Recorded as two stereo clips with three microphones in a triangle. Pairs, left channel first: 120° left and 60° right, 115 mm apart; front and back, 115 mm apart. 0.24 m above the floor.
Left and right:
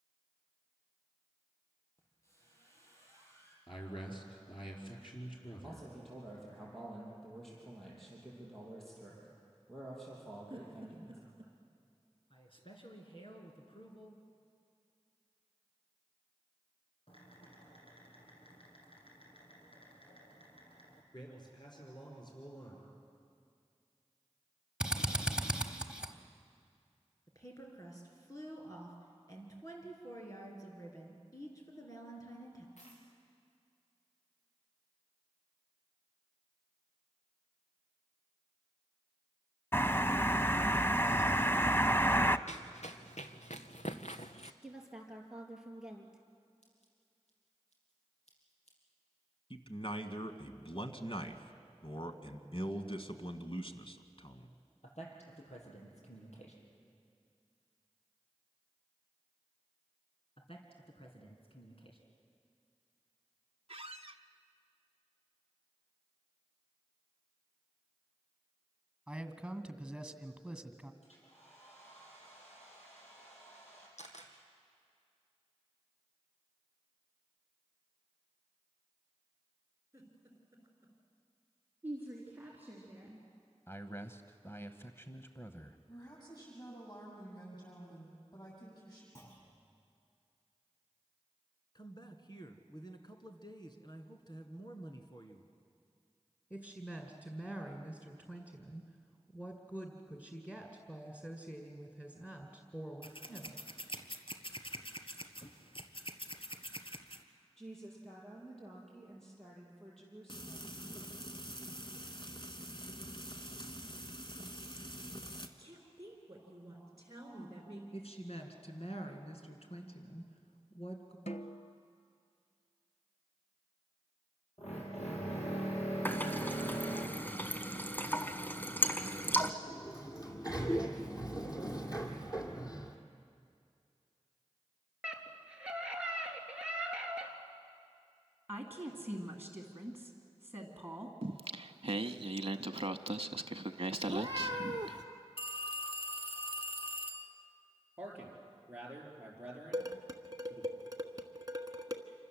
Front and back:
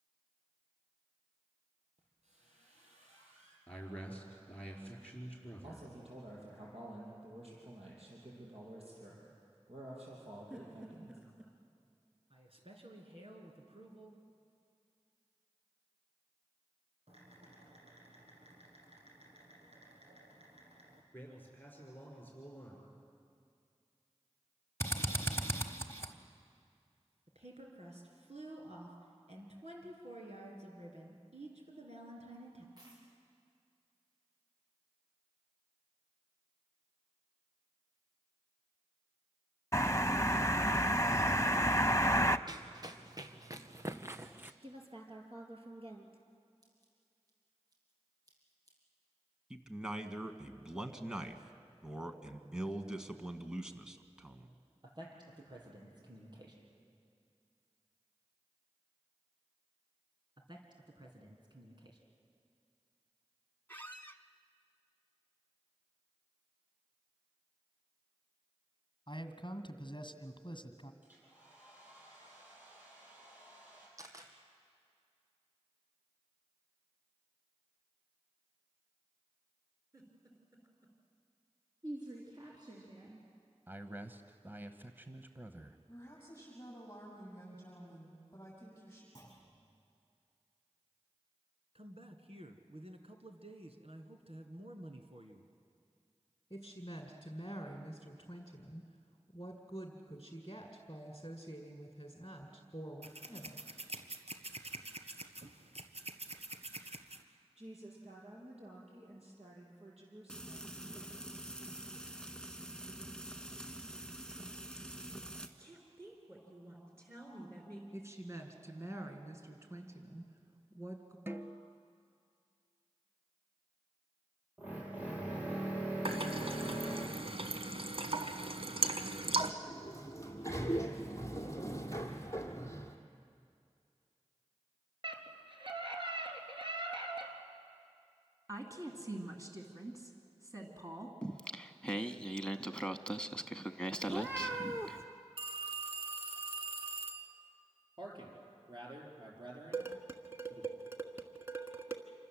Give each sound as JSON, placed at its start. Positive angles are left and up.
{"t": 2.0, "sound": "a squeak", "azimuth_deg": -175, "distance_m": 5.0}
{"t": 3.7, "sound": "a man speaking", "azimuth_deg": 80, "distance_m": 4.5}
{"t": 5.6, "sound": "a man speaking", "azimuth_deg": -155, "distance_m": 6.5}
{"t": 10.5, "sound": "a giggle", "azimuth_deg": -100, "distance_m": 4.0}
{"t": 12.3, "sound": "a man speaking", "azimuth_deg": 155, "distance_m": 4.0}
{"t": 17.1, "sound": "typing on a keyboard", "azimuth_deg": 155, "distance_m": 5.0}
{"t": 21.1, "sound": "a man speaking", "azimuth_deg": 75, "distance_m": 5.0}
{"t": 24.8, "sound": "a drill", "azimuth_deg": 5, "distance_m": 1.4}
{"t": 27.3, "sound": "a woman speaking", "azimuth_deg": 175, "distance_m": 4.5}
{"t": 32.8, "sound": "a dropped coin", "azimuth_deg": 125, "distance_m": 5.5}
{"t": 39.7, "sound": "a bird", "azimuth_deg": 55, "distance_m": 0.6}
{"t": 42.5, "sound": "running footsteps", "azimuth_deg": 125, "distance_m": 2.5}
{"t": 44.6, "sound": "a woman speaking", "azimuth_deg": -145, "distance_m": 4.0}
{"t": 46.6, "sound": "scissors", "azimuth_deg": 125, "distance_m": 5.5}
{"t": 49.5, "sound": "a man speaking", "azimuth_deg": 100, "distance_m": 1.8}
{"t": 54.8, "sound": "a man speaking", "azimuth_deg": 130, "distance_m": 6.5}
{"t": 60.4, "sound": "a man speaking", "azimuth_deg": 140, "distance_m": 3.0}
{"t": 63.7, "sound": "a squeak", "azimuth_deg": -70, "distance_m": 0.9}
{"t": 69.1, "sound": "a man speaking", "azimuth_deg": 25, "distance_m": 1.8}
{"t": 71.0, "sound": "a hair dryer", "azimuth_deg": 105, "distance_m": 6.5}
{"t": 74.0, "sound": "a camera shutter", "azimuth_deg": 120, "distance_m": 2.5}
{"t": 79.9, "sound": "a giggle", "azimuth_deg": -120, "distance_m": 4.0}
{"t": 81.8, "sound": "a woman speaking", "azimuth_deg": -135, "distance_m": 3.5}
{"t": 83.7, "sound": "a man speaking", "azimuth_deg": 145, "distance_m": 1.0}
{"t": 85.9, "sound": "a woman speaking", "azimuth_deg": 65, "distance_m": 7.5}
{"t": 89.2, "sound": "a clunk", "azimuth_deg": 65, "distance_m": 7.0}
{"t": 91.8, "sound": "a man speaking", "azimuth_deg": 165, "distance_m": 2.5}
{"t": 96.5, "sound": "a woman speaking", "azimuth_deg": 50, "distance_m": 2.0}
{"t": 103.0, "sound": "scissors", "azimuth_deg": 160, "distance_m": 1.5}
{"t": 107.6, "sound": "a woman speaking", "azimuth_deg": -155, "distance_m": 7.5}
{"t": 110.3, "sound": "frying", "azimuth_deg": 80, "distance_m": 1.4}
{"t": 115.6, "sound": "a woman speaking", "azimuth_deg": -120, "distance_m": 4.0}
{"t": 117.9, "sound": "a woman speaking", "azimuth_deg": 120, "distance_m": 3.5}
{"t": 121.3, "sound": "a snare drum", "azimuth_deg": 110, "distance_m": 1.0}
{"t": 124.6, "sound": "a drill", "azimuth_deg": 105, "distance_m": 5.5}
{"t": 126.0, "sound": "a running tap", "azimuth_deg": -170, "distance_m": 1.4}
{"t": 129.6, "sound": "a sliding door", "azimuth_deg": 65, "distance_m": 2.5}
{"t": 135.0, "sound": "a scream", "azimuth_deg": -140, "distance_m": 3.5}
{"t": 138.5, "sound": "a woman speaking", "azimuth_deg": -125, "distance_m": 2.5}
{"t": 141.2, "sound": "singing", "azimuth_deg": -80, "distance_m": 0.8}
{"t": 144.0, "sound": "a cat meowing", "azimuth_deg": -110, "distance_m": 2.0}
{"t": 145.4, "sound": "a phone ringing", "azimuth_deg": 150, "distance_m": 1.8}
{"t": 148.0, "sound": "a man speaking", "azimuth_deg": -135, "distance_m": 5.5}
{"t": 149.7, "sound": "dishes clattering", "azimuth_deg": -115, "distance_m": 1.5}